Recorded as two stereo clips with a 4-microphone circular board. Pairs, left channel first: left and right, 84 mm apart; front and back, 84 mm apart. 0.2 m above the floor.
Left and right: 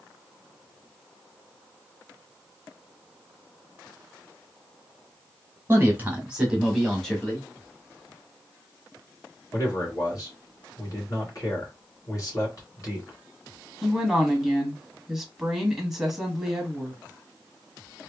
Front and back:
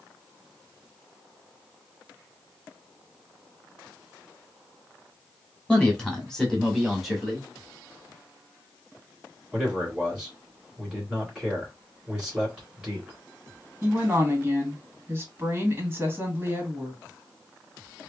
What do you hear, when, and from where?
5.7 s a man speaking: 70° right, 1.3 m; by 7.5 s 105° left, 1.3 m
9.5 s a man speaking: 105° left, 2 m
13.8 s a woman speaking: 175° right, 1.2 m